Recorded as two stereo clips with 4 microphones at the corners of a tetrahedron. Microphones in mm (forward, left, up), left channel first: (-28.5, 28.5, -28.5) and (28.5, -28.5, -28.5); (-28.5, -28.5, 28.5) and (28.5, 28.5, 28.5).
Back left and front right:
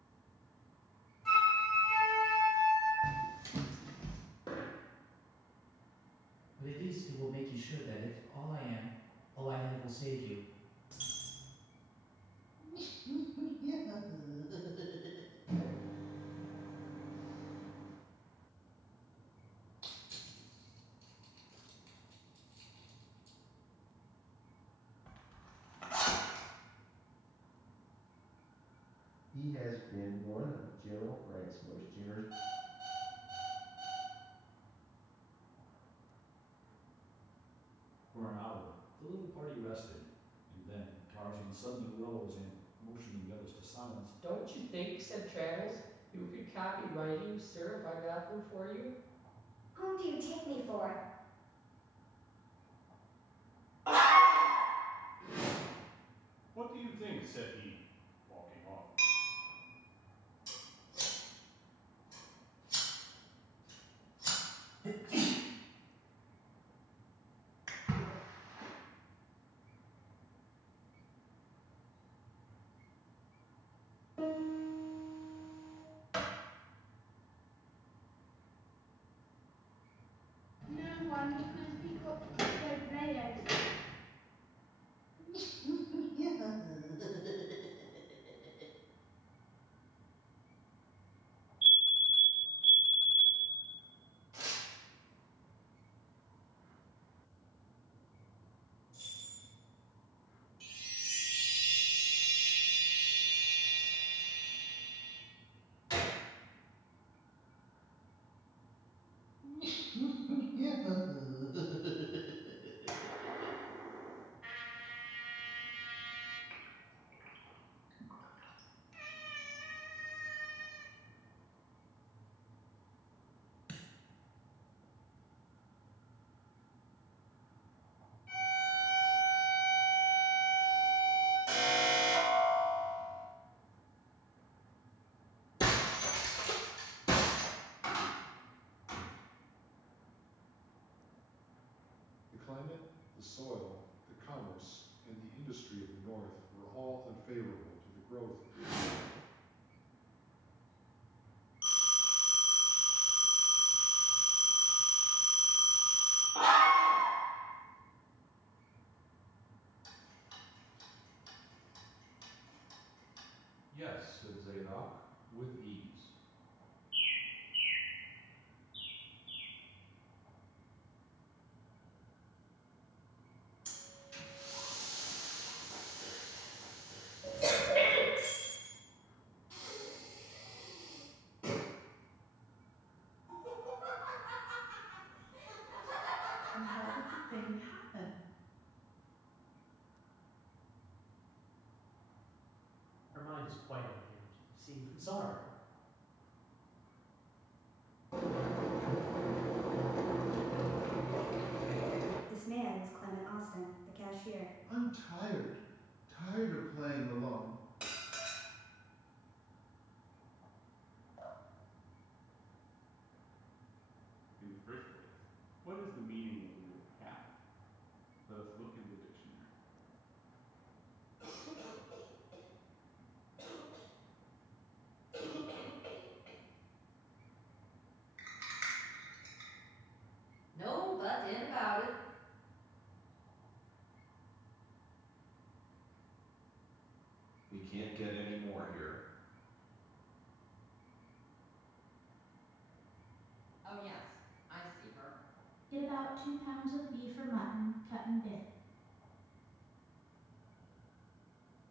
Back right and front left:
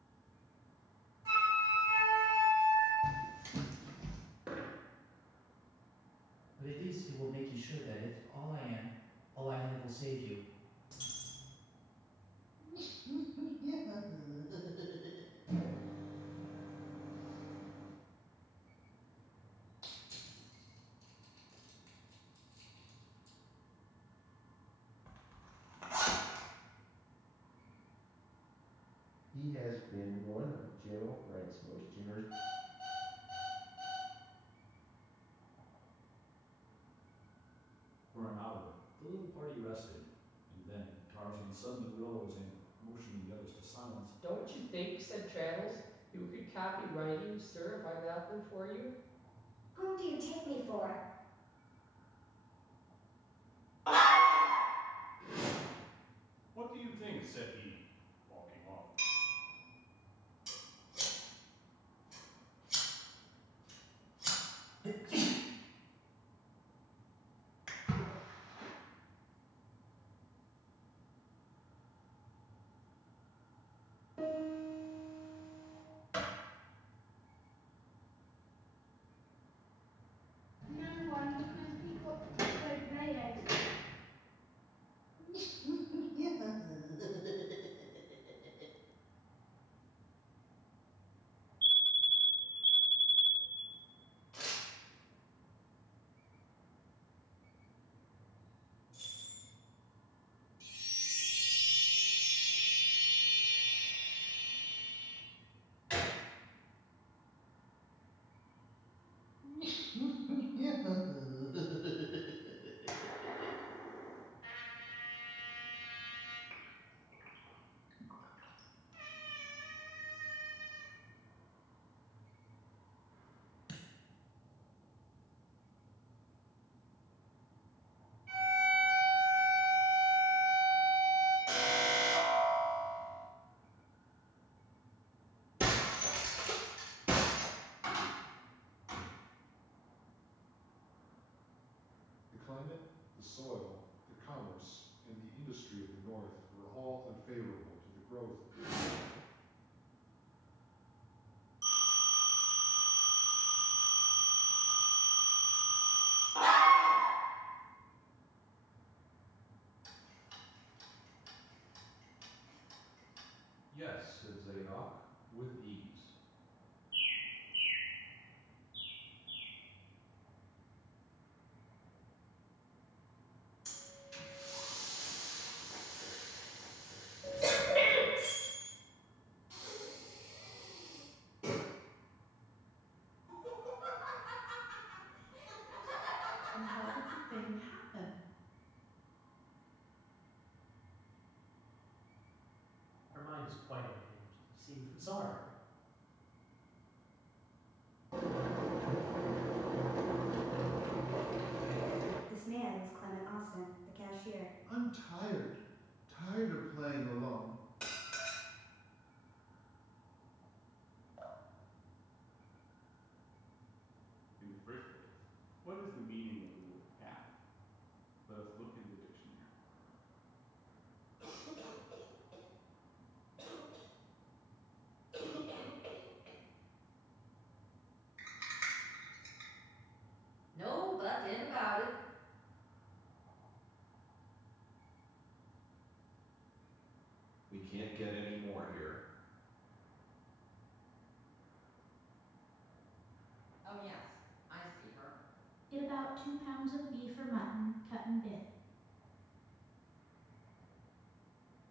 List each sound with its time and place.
1.2 s a flute: 55° left, 0.9 m
3.0 s footsteps: 45° right, 0.8 m; by 4.2 s 70° left, 1.0 m
4.5 s a dropped coin: 120° left, 1.0 m
6.6 s a man speaking: 95° left, 1.5 m
10.9 s a dropped coin: 20° left, 0.9 m
12.6 s laughter: 70° left, 1.3 m
15.5 s a microwave: 85° left, 1.7 m
19.8 s crushing: 5° left, 1.3 m
25.1 s a zipper: 80° left, 0.6 m
29.3 s a man speaking: 105° left, 1.8 m
32.3 s an alarm clock: 65° right, 1.0 m
38.1 s a man speaking: 15° left, 1.7 m
44.2 s a woman speaking: 115° right, 0.9 m
49.8 s a woman speaking: 60° right, 1.1 m
53.9 s a scream: 65° right, 1.1 m
55.2 s a whoosh: 160° left, 0.8 m
56.5 s a man speaking: 175° left, 1.6 m
59.0 s a bell: 90° left, 1.8 m
60.5 s scissors: 125° left, 1.2 m
64.8 s a sneeze: 25° right, 1.2 m
67.7 s a splash: 35° right, 1.0 m
74.2 s a piano: 100° left, 1.1 m
76.1 s a clap: 140° right, 1.1 m
80.6 s a child speaking: 40° left, 0.6 m
85.2 s laughter: 70° left, 1.1 m
91.6 s a fire alarm: 100° right, 1.9 m
94.3 s tearing paper: 55° right, 0.9 m
98.9 s keys jangling: 135° left, 0.8 m
100.6 s a chime: 50° left, 1.3 m
105.9 s a gunshot: 155° left, 1.0 m
109.4 s laughter: 15° right, 1.2 m
112.9 s a gunshot: 85° right, 0.5 m
114.4 s a trumpet: 125° right, 0.6 m
116.5 s a gasp: 15° left, 0.8 m
118.9 s a cat meowing: 50° left, 0.6 m
123.7 s a dropped coin: 160° right, 0.6 m
128.3 s a violin: 160° left, 1.0 m
131.5 s an alarm: straight ahead, 0.9 m
135.6 s breaking glass: 110° left, 1.0 m
137.8 s a cupboard door: 90° left, 1.2 m
142.3 s a man speaking: 40° left, 1.2 m
148.5 s a whoosh: 20° left, 1.3 m
151.6 s a phone ringing: 25° left, 1.3 m
156.3 s a scream: 175° right, 1.4 m
159.8 s ticking: 115° left, 1.2 m
163.7 s a man speaking: 80° right, 1.3 m
166.9 s a bird: 60° left, 1.1 m
168.7 s a bird: 60° left, 0.6 m
173.7 s breathing: 140° left, 1.5 m
178.2 s keys jangling: 90° left, 1.5 m
179.5 s breathing: 90° left, 1.6 m
183.3 s laughter: 45° right, 1.1 m
186.5 s a woman speaking: 140° left, 1.4 m
193.1 s a man speaking: 95° left, 1.3 m
198.1 s boiling: 85° left, 0.5 m
202.3 s a woman speaking: 20° left, 0.9 m
204.7 s a man speaking: 130° left, 1.9 m
207.8 s dishes clattering: 80° right, 0.5 m
211.2 s dripping: 115° left, 0.6 m
214.4 s a man speaking: 95° right, 1.1 m
221.2 s a cough: 110° left, 1.3 m
228.2 s a rattle: straight ahead, 0.8 m
230.5 s a woman speaking: 115° left, 1.3 m
237.5 s a man speaking: 85° left, 1.2 m
243.6 s a woman speaking: 25° left, 1.5 m
245.7 s a woman speaking: 35° right, 1.2 m